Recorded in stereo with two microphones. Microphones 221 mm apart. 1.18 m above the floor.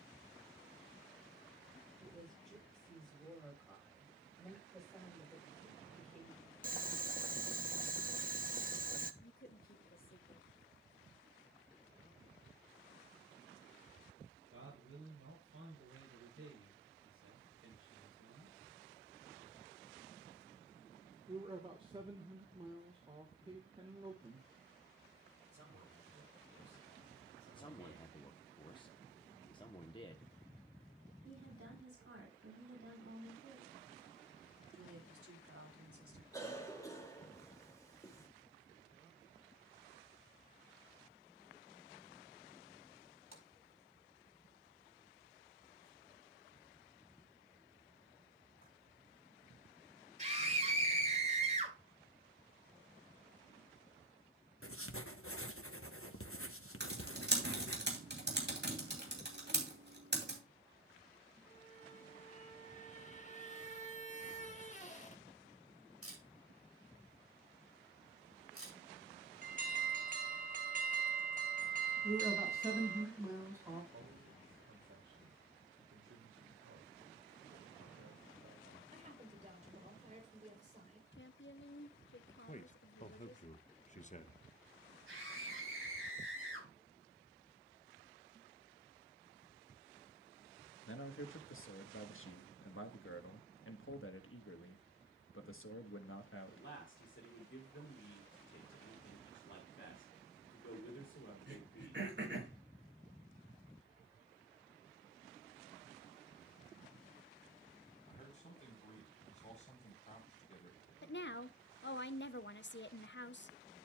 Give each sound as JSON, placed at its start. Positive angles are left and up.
{"t": 2.0, "sound": "a woman speaking", "side_deg": 0, "distance_m": 5.0}
{"t": 6.6, "sound": "boiling", "side_deg": -40, "distance_m": 0.8}
{"t": 9.2, "sound": "a woman speaking", "side_deg": 40, "distance_m": 0.9}
{"t": 14.5, "sound": "a man speaking", "side_deg": -80, "distance_m": 8.0}
{"t": 21.3, "sound": "a man speaking", "side_deg": -25, "distance_m": 1.4}
{"t": 25.5, "sound": "a man speaking", "side_deg": -55, "distance_m": 8.0}
{"t": 27.6, "sound": "a man speaking", "side_deg": 20, "distance_m": 0.8}
{"t": 31.2, "sound": "a woman speaking", "side_deg": -80, "distance_m": 3.5}
{"t": 34.7, "sound": "a woman speaking", "side_deg": -80, "distance_m": 3.5}
{"t": 36.3, "sound": "a cough", "side_deg": 15, "distance_m": 2.5}
{"t": 43.3, "sound": "a splash", "side_deg": 45, "distance_m": 2.5}
{"t": 50.2, "sound": "a scream", "side_deg": -35, "distance_m": 1.7}
{"t": 54.6, "sound": "writing", "side_deg": 75, "distance_m": 1.0}
{"t": 56.8, "sound": "typing on a keyboard", "side_deg": -50, "distance_m": 2.5}
{"t": 61.5, "sound": "a squeak", "side_deg": 35, "distance_m": 1.0}
{"t": 66.0, "sound": "a camera shutter", "side_deg": -80, "distance_m": 7.0}
{"t": 69.4, "sound": "an alarm", "side_deg": -35, "distance_m": 1.6}
{"t": 72.0, "sound": "a man speaking", "side_deg": -10, "distance_m": 5.0}
{"t": 73.9, "sound": "a man speaking", "side_deg": -85, "distance_m": 3.0}
{"t": 78.9, "sound": "a woman speaking", "side_deg": -35, "distance_m": 3.5}
{"t": 81.1, "sound": "a woman speaking", "side_deg": 55, "distance_m": 0.8}
{"t": 82.5, "sound": "a man speaking", "side_deg": 35, "distance_m": 0.6}
{"t": 85.1, "sound": "a scream", "side_deg": -60, "distance_m": 5.5}
{"t": 90.8, "sound": "a man speaking", "side_deg": 70, "distance_m": 1.3}
{"t": 96.5, "sound": "a man speaking", "side_deg": 60, "distance_m": 3.0}
{"t": 101.5, "sound": "throat clearing", "side_deg": -55, "distance_m": 5.0}
{"t": 108.1, "sound": "a man speaking", "side_deg": 30, "distance_m": 3.5}
{"t": 111.0, "sound": "a woman speaking", "side_deg": 55, "distance_m": 0.6}